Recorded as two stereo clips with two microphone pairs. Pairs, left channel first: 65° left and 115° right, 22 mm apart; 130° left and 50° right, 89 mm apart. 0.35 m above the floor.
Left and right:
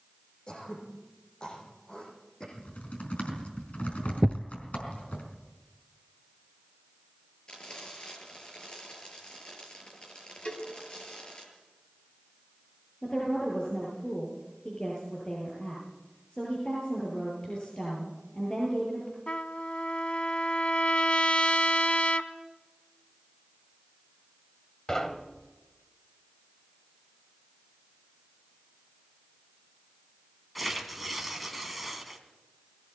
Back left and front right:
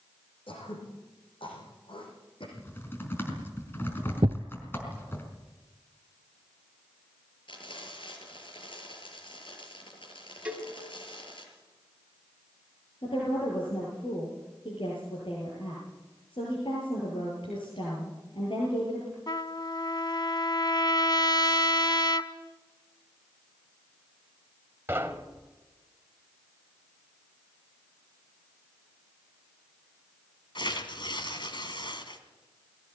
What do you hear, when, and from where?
0.5 s throat clearing: 115° left, 7.5 m
2.6 s typing on a keyboard: 65° left, 4.5 m
4.2 s a thud: 35° right, 0.8 m
7.5 s frying: 115° left, 7 m
10.4 s a cowbell: 25° left, 3 m
13.0 s a woman speaking: 115° left, 7.5 m
19.3 s a trumpet: 95° left, 0.9 m
24.9 s knocking: 10° left, 1.5 m
30.6 s tearing paper: 150° left, 2.5 m